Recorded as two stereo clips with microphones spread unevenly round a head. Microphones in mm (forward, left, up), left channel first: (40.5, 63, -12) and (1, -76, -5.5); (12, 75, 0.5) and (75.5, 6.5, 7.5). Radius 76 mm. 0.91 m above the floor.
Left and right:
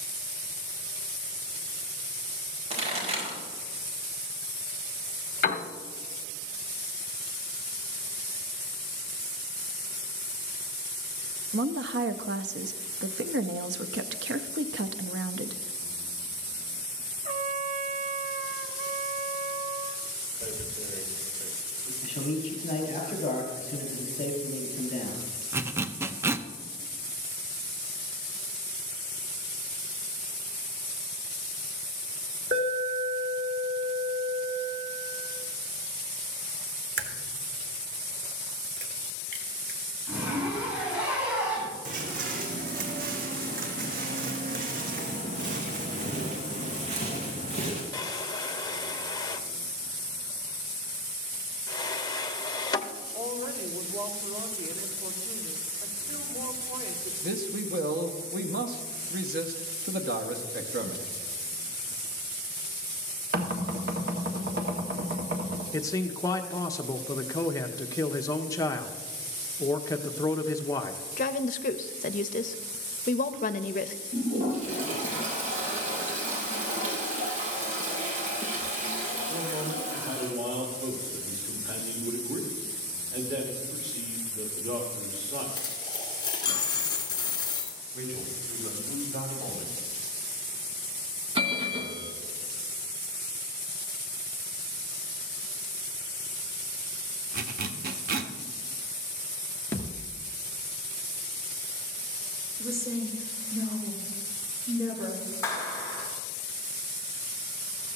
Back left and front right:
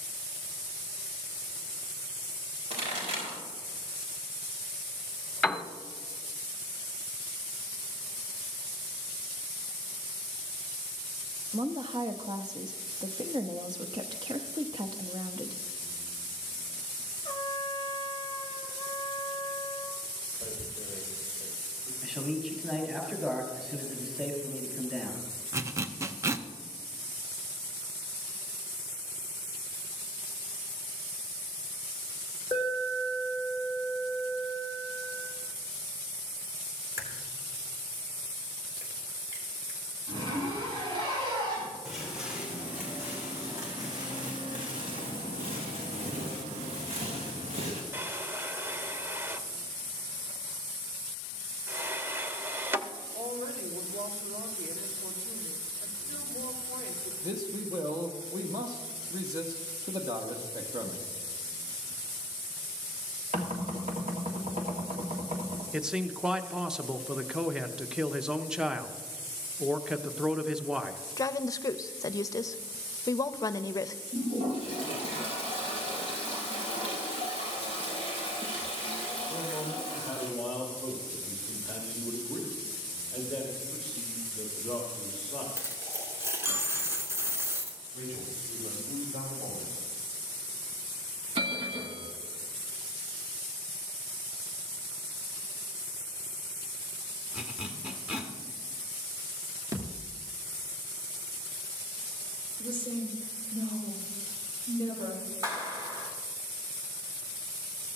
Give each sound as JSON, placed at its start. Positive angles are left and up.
{"t": 2.7, "sound": "a pop", "azimuth_deg": -60, "distance_m": 5.0}
{"t": 5.4, "sound": "a piano", "azimuth_deg": 45, "distance_m": 1.3}
{"t": 11.5, "sound": "a woman speaking", "azimuth_deg": -110, "distance_m": 0.7}
{"t": 17.2, "sound": "a trumpet", "azimuth_deg": -155, "distance_m": 0.8}
{"t": 20.4, "sound": "tearing paper", "azimuth_deg": -150, "distance_m": 1.8}
{"t": 22.0, "sound": "a man speaking", "azimuth_deg": 35, "distance_m": 5.0}
{"t": 25.5, "sound": "a zipper", "azimuth_deg": -50, "distance_m": 0.6}
{"t": 32.5, "sound": "an alarm", "azimuth_deg": -125, "distance_m": 4.0}
{"t": 37.0, "sound": "a crack", "azimuth_deg": -120, "distance_m": 1.5}
{"t": 40.1, "sound": "a zipper", "azimuth_deg": -25, "distance_m": 6.5}
{"t": 41.9, "sound": "footsteps", "azimuth_deg": -135, "distance_m": 2.0}
{"t": 47.9, "sound": "a drawer", "azimuth_deg": 15, "distance_m": 0.9}
{"t": 53.1, "sound": "a woman speaking", "azimuth_deg": -50, "distance_m": 1.8}
{"t": 57.2, "sound": "a man speaking", "azimuth_deg": -110, "distance_m": 1.4}
{"t": 63.3, "sound": "knocking", "azimuth_deg": -85, "distance_m": 1.6}
{"t": 65.7, "sound": "a man speaking", "azimuth_deg": 35, "distance_m": 0.8}
{"t": 71.2, "sound": "a woman speaking", "azimuth_deg": 95, "distance_m": 0.6}
{"t": 74.1, "sound": "a toilet flushing", "azimuth_deg": -70, "distance_m": 5.0}
{"t": 79.3, "sound": "a man speaking", "azimuth_deg": -145, "distance_m": 1.6}
{"t": 85.6, "sound": "a dropped coin", "azimuth_deg": 15, "distance_m": 2.0}
{"t": 87.9, "sound": "a man speaking", "azimuth_deg": -85, "distance_m": 4.5}
{"t": 91.3, "sound": "a bell", "azimuth_deg": -60, "distance_m": 1.6}
{"t": 97.3, "sound": "a zipper", "azimuth_deg": -125, "distance_m": 0.9}
{"t": 99.7, "sound": "a thud", "azimuth_deg": 0, "distance_m": 2.5}
{"t": 102.6, "sound": "a woman speaking", "azimuth_deg": -35, "distance_m": 4.5}
{"t": 105.4, "sound": "a clap", "azimuth_deg": 5, "distance_m": 5.5}